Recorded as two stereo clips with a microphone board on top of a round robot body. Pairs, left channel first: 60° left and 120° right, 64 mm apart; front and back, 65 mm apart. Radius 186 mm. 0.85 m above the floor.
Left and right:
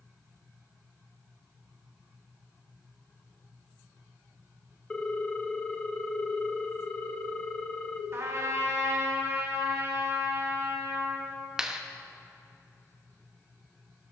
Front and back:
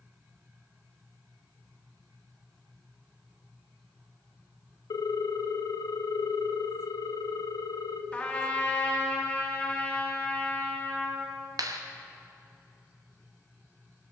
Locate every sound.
4.9 s a ringtone: 15° right, 0.5 m
8.1 s a trumpet: 75° right, 1.8 m
11.6 s a clap: 160° left, 0.9 m